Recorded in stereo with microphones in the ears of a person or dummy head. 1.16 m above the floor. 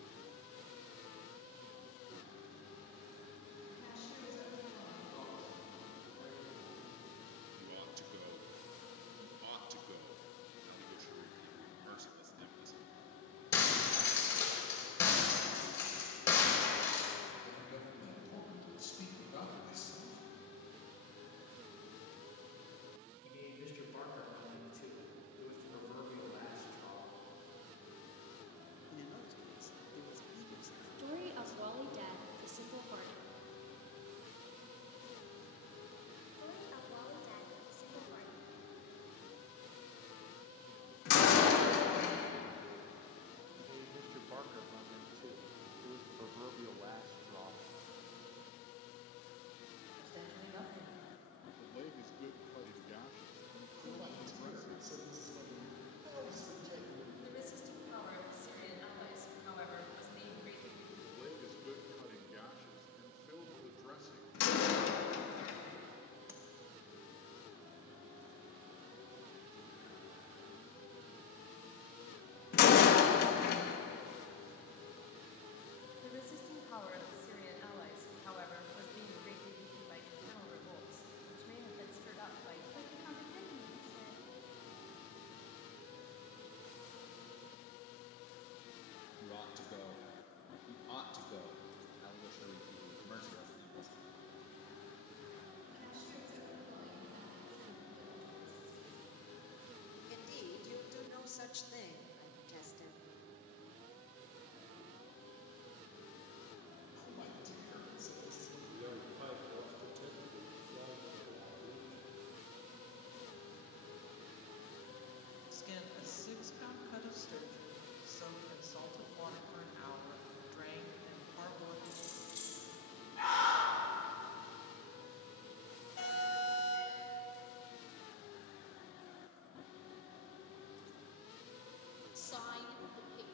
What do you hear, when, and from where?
3.7 s a woman speaking: 40° left (ahead or behind), 4.5 m
5.1 s a man speaking: 30° left (ahead or behind), 2.5 m
7.6 s a man speaking: 50° right (ahead or behind), 0.8 m
13.5 s breaking glass: 15° left (ahead or behind), 3 m
17.4 s a man speaking: 60° left (ahead or behind), 4 m
23.2 s a man speaking: 60° left (ahead or behind), 2.5 m
28.9 s a man speaking: 30° left (ahead or behind), 0.6 m
31.0 s a woman speaking: 40° right (ahead or behind), 0.7 m
36.4 s a woman speaking: 60° left (ahead or behind), 1.6 m
41.0 s a door slam: 70° left (ahead or behind), 1.9 m
43.6 s a man speaking: 20° right (ahead or behind), 0.5 m
50.0 s a man speaking: 25° right (ahead or behind), 1.5 m
51.6 s a man speaking: 35° left (ahead or behind), 0.6 m
53.8 s a man speaking: 25° right (ahead or behind), 2 m
57.2 s a woman speaking: 75° left (ahead or behind), 3.5 m
61.0 s a man speaking: centre (ahead or behind), 1.3 m
64.3 s a door slam: 85° left, 1.1 m
66.3 s tapping: 15° right (ahead or behind), 0.7 m
72.5 s a door slam: 50° left (ahead or behind), 0.8 m
76.0 s a woman speaking: 10° left (ahead or behind), 1.1 m
82.8 s a woman speaking: 5° left (ahead or behind), 0.7 m
89.2 s a man speaking: 25° left (ahead or behind), 0.6 m
95.7 s a woman speaking: 50° right (ahead or behind), 4.5 m
100.1 s a woman speaking: 50° left (ahead or behind), 1.0 m
107.0 s a man speaking: 75° left (ahead or behind), 3 m
108.7 s a man speaking: 30° right (ahead or behind), 0.8 m
115.5 s a woman speaking: 80° left, 1.3 m
121.8 s keys jangling: 15° left (ahead or behind), 1.8 m
123.2 s a scream: 35° left (ahead or behind), 4.5 m
126.0 s an alarm: 70° left (ahead or behind), 4 m
132.2 s a woman speaking: 25° left (ahead or behind), 1.9 m